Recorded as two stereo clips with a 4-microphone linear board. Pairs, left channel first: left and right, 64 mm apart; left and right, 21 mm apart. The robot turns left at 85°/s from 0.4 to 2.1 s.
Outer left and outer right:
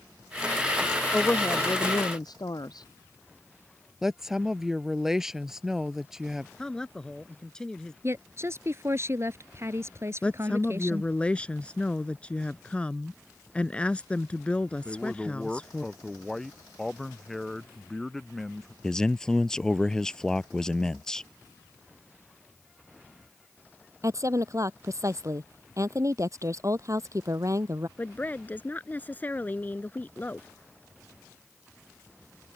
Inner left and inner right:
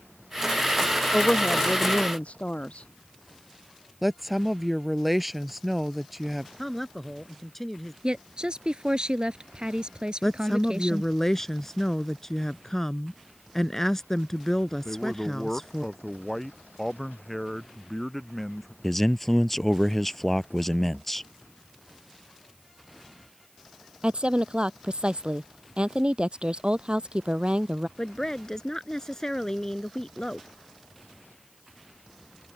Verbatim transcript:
Overhead were the moon and stars. Let some of your relations know that you have... Tom left the hole and continued his... Yet just before she left Patty's place for Let convocation... Let some of your relations know that you have come and asked them to build a sweat house for... They were the work for... of the white, auburn-haired, bearded men... His influence over his flock was immense. At seven o'clock precisely, Anthony Dexter's old housekeeper rang the... But bread does not necessarily mean the wheat loaf.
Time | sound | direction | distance
1.1 | a woman speaking | 165° left | ?
4.0 | a woman speaking | 5° right (ahead or behind) | ?
6.6 | a man speaking | 10° left (ahead or behind) | ?
8.0 | a woman speaking | 45° right (ahead or behind) | ?
10.2 | a woman speaking | 20° left (ahead or behind) | ?
14.8 | a man speaking | 5° left (ahead or behind) | ?
18.8 | a man speaking | 10° left (ahead or behind) | ?
24.0 | a woman speaking | 55° right (ahead or behind) | ?
28.0 | a woman speaking | 25° left (ahead or behind) | ?